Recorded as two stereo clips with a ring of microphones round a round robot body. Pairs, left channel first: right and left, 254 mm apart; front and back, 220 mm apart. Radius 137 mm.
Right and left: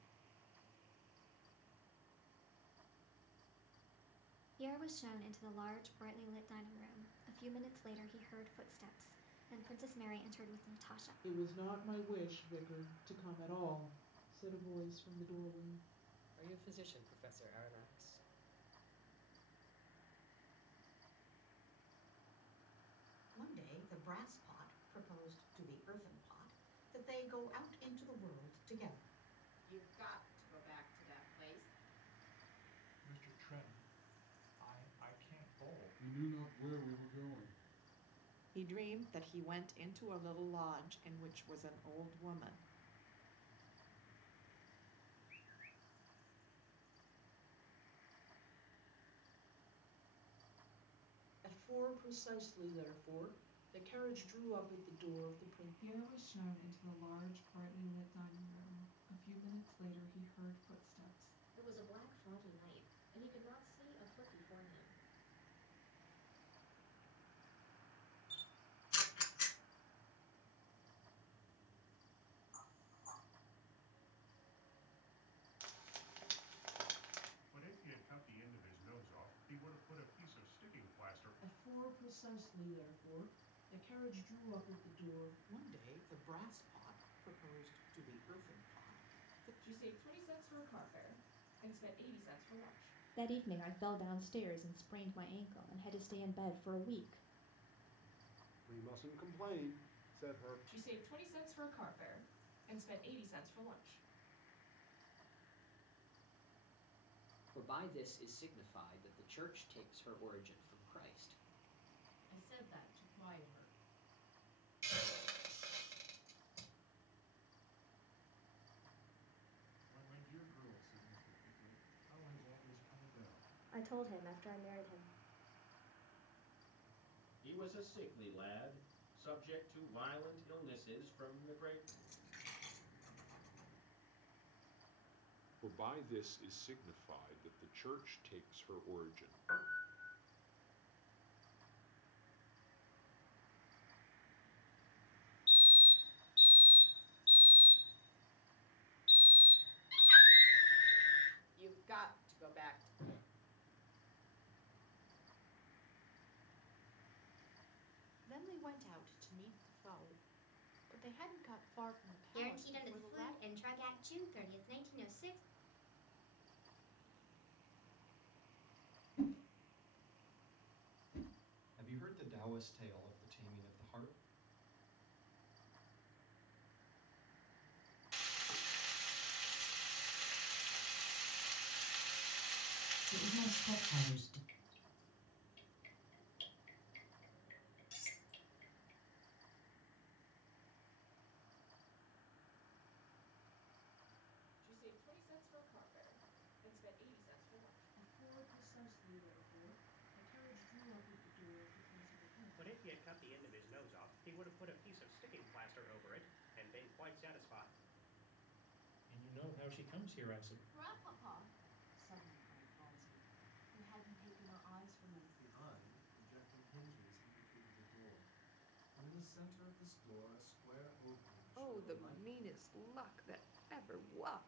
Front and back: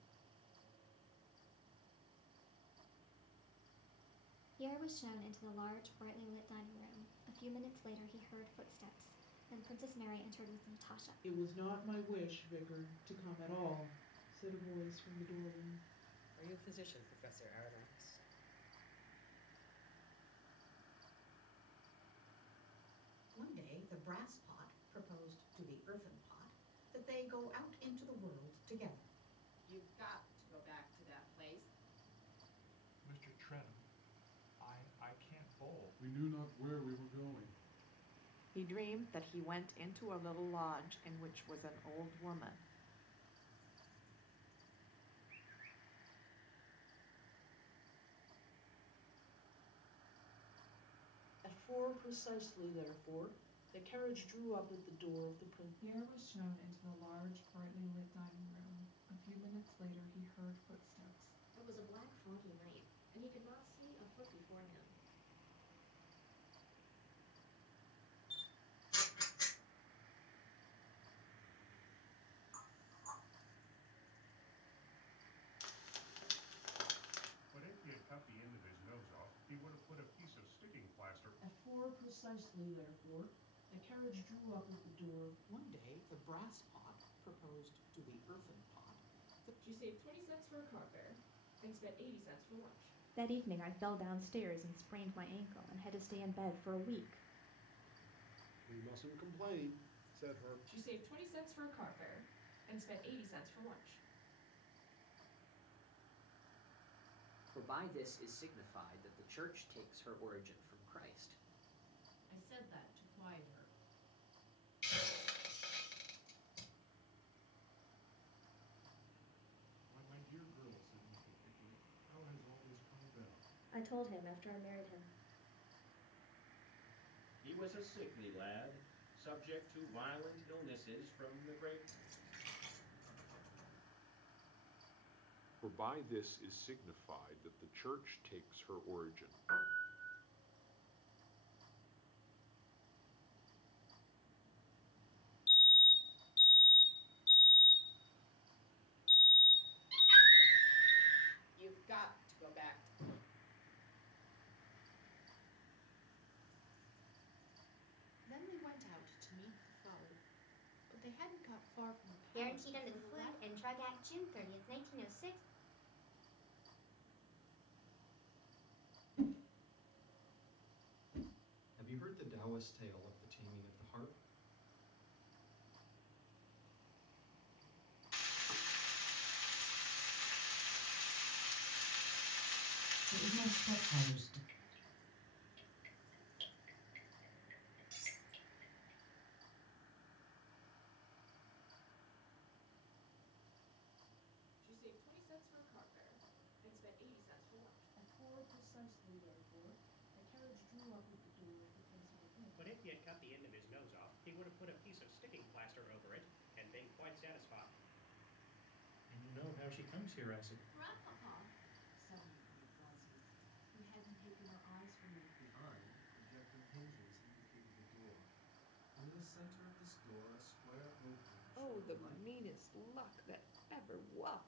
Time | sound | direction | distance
4.6 | a woman speaking | 5° right | 1.3 m
11.2 | a woman speaking | 30° right | 1.1 m
16.4 | a man speaking | 35° left | 1.1 m
23.3 | a woman speaking | 130° right | 2.5 m
29.7 | a woman speaking | 125° right | 4.5 m
33.0 | a man speaking | 40° left | 2.5 m
36.0 | a man speaking | 140° right | 5 m
38.5 | a woman speaking | 75° left | 0.8 m
45.3 | a bird | 150° right | 3.5 m
51.4 | a woman speaking | 50° left | 1.8 m
55.8 | a woman speaking | 100° right | 2 m
61.5 | a woman speaking | 130° right | 5.5 m
68.3 | a camera shutter | 75° right | 1.3 m
72.5 | knocking | 135° right | 5.5 m
75.6 | frying | 5° left | 1.2 m
77.5 | a man speaking | 105° right | 3 m
81.4 | a woman speaking | 115° right | 3.5 m
85.5 | a woman speaking | 40° left | 1.6 m
89.6 | a woman speaking | 115° right | 5 m
93.2 | a woman speaking | 115° right | 0.8 m
98.7 | a man speaking | 170° right | 1.1 m
100.7 | a woman speaking | 110° right | 3.5 m
107.5 | a man speaking | 120° right | 1.5 m
112.3 | a woman speaking | 135° right | 3.5 m
114.8 | a hiss | 15° left | 2.0 m
119.9 | a man speaking | 120° right | 5.5 m
123.7 | a woman speaking | 15° left | 1.4 m
127.4 | a man speaking | 130° right | 4.5 m
131.9 | a dropped coin | 140° right | 4.5 m
135.6 | a man speaking | 105° left | 0.9 m
139.5 | a piano | 135° right | 3 m
145.5 | a fire alarm | straight ahead | 3 m
149.9 | a scream | 115° right | 6 m
151.6 | a woman speaking | 10° left | 1.6 m
153.0 | a thud | 40° right | 0.8 m
158.3 | a woman speaking | 5° right | 1.3 m
162.3 | a woman speaking | 80° right | 1.8 m
169.2 | a whoosh | 140° right | 1.4 m
171.8 | a man speaking | 5° left | 2.5 m
178.1 | frying | straight ahead | 2 m
183.1 | a woman speaking | 105° right | 4 m
184.5 | dripping | 115° right | 4 m
187.9 | cutlery clinking | 130° right | 5 m
194.6 | a woman speaking | 120° right | 6 m
198.0 | a woman speaking | 100° right | 2.5 m
202.6 | a man speaking | 10° right | 1.8 m
209.1 | a man speaking | 35° right | 1.8 m
210.7 | a woman speaking | 15° left | 2.5 m
215.4 | a man speaking | 125° right | 3.5 m
221.6 | a woman speaking | straight ahead | 0.9 m